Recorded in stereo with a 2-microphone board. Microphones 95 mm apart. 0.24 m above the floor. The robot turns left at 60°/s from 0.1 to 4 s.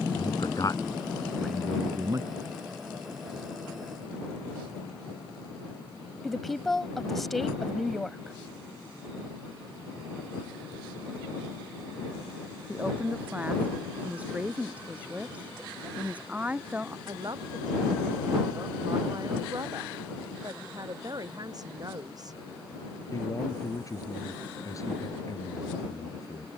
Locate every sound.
0.2 s a man speaking: 60° left (ahead or behind); by 2.3 s 45° right (ahead or behind)
6.2 s a woman speaking: centre (ahead or behind)
12.7 s a woman speaking: 15° right (ahead or behind)
17.1 s a man speaking: 45° right (ahead or behind)
23.1 s a man speaking: 35° left (ahead or behind)